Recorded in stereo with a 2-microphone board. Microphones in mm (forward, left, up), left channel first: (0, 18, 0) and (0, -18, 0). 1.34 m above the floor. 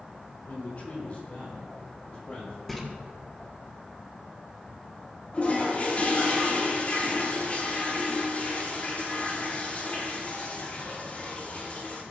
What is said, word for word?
When the tree was found, his grandfather.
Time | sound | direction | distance
0.5 | a man speaking | 50° left (ahead or behind) | 3 m
2.7 | a splash | 10° left (ahead or behind) | 1.4 m
5.3 | a toilet flushing | 40° left (ahead or behind) | 2.5 m